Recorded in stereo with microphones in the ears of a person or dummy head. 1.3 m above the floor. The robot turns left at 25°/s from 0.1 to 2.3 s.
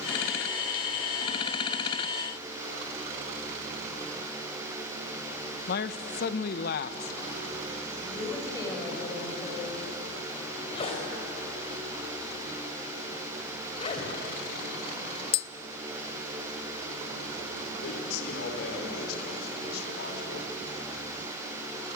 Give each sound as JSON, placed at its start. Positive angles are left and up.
{"t": 5.7, "sound": "a man speaking", "side_deg": 55, "distance_m": 1.1}
{"t": 8.0, "sound": "a woman speaking", "side_deg": 20, "distance_m": 5.5}
{"t": 10.4, "sound": "a zipper", "side_deg": 35, "distance_m": 5.0}
{"t": 15.3, "sound": "tapping", "side_deg": 30, "distance_m": 0.6}
{"t": 17.8, "sound": "a man speaking", "side_deg": 60, "distance_m": 4.5}